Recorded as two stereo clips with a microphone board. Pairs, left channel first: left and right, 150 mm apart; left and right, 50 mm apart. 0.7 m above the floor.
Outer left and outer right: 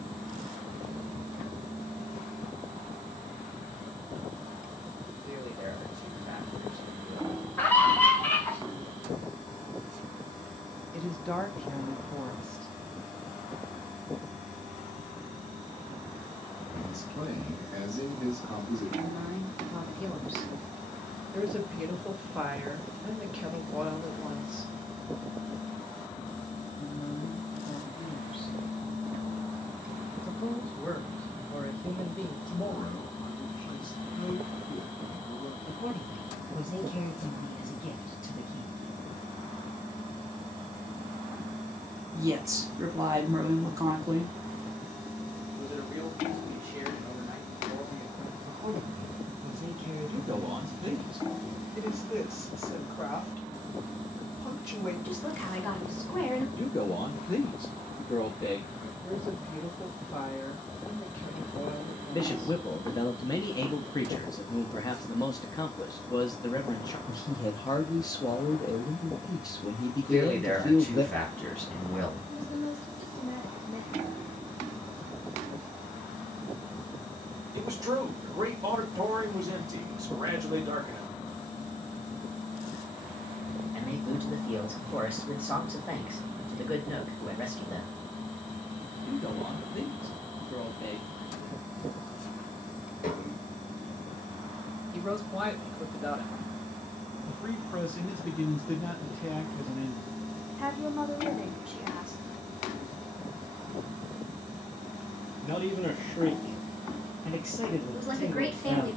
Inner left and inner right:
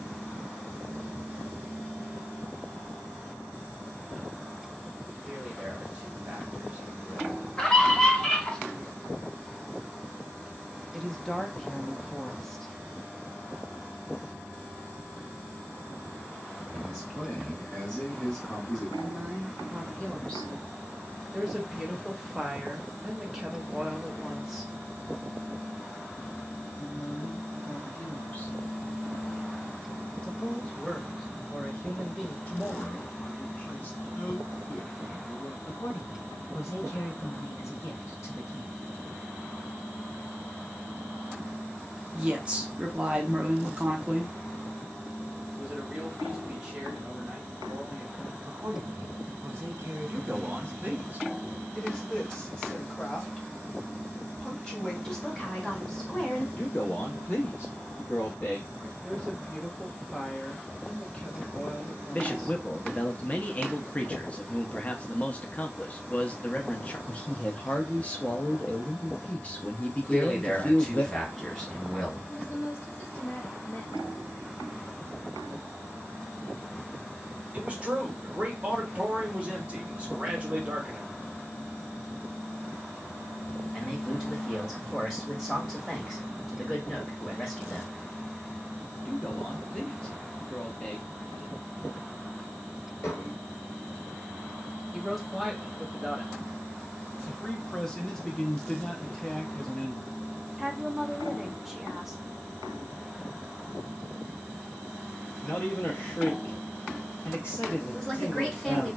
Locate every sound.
5.2 s a man speaking: 25° right (ahead or behind), 1.1 m
7.6 s a scream: 10° left (ahead or behind), 0.6 m
10.9 s a woman speaking: 5° left (ahead or behind), 0.5 m
16.7 s a man speaking: 5° left (ahead or behind), 1.2 m
19.0 s a woman speaking: 10° left (ahead or behind), 1.1 m
21.3 s a woman speaking: 5° right (ahead or behind), 0.9 m
26.8 s a woman speaking: 35° left (ahead or behind), 0.9 m
30.2 s a man speaking: 10° left (ahead or behind), 0.9 m
32.5 s a man speaking: 30° left (ahead or behind), 0.9 m
35.7 s a man speaking: 65° left (ahead or behind), 1.6 m
42.1 s a woman speaking: 20° right (ahead or behind), 0.6 m
45.6 s a man speaking: 15° right (ahead or behind), 1.1 m
48.5 s a man speaking: 50° right (ahead or behind), 1.0 m
50.1 s a man speaking: 35° right (ahead or behind), 0.7 m
51.8 s a woman speaking: 20° left (ahead or behind), 1.4 m
55.0 s a woman speaking: 10° left (ahead or behind), 1.3 m
56.6 s a man speaking: 30° left (ahead or behind), 1.0 m
59.0 s a woman speaking: 15° left (ahead or behind), 0.9 m
62.1 s a man speaking: 25° left (ahead or behind), 0.6 m
67.1 s a man speaking: 25° left (ahead or behind), 0.6 m
70.0 s a man speaking: 5° left (ahead or behind), 1.5 m
72.3 s a woman speaking: 45° left (ahead or behind), 1.1 m
77.5 s a man speaking: 25° right (ahead or behind), 0.9 m
83.7 s a man speaking: 15° left (ahead or behind), 0.9 m
89.0 s a man speaking: 15° left (ahead or behind), 0.7 m
93.0 s dishes clattering: 65° left (ahead or behind), 1.3 m
94.9 s a man speaking: centre (ahead or behind), 0.9 m
97.3 s a man speaking: 10° left (ahead or behind), 0.5 m
100.6 s a woman speaking: 5° right (ahead or behind), 0.7 m
105.4 s a man speaking: 40° left (ahead or behind), 0.7 m
107.9 s a woman speaking: 10° left (ahead or behind), 1.4 m